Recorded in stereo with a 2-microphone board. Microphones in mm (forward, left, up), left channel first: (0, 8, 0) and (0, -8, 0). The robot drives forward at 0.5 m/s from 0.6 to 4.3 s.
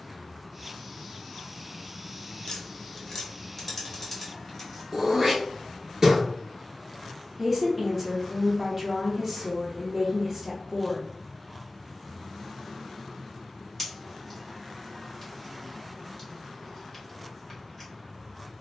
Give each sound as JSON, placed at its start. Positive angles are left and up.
{"t": 2.5, "sound": "tapping", "side_deg": 55, "distance_m": 0.5}
{"t": 4.9, "sound": "throat clearing", "side_deg": -30, "distance_m": 1.8}
{"t": 7.4, "sound": "a woman speaking", "side_deg": 0, "distance_m": 0.7}
{"t": 13.8, "sound": "a pop", "side_deg": 25, "distance_m": 1.8}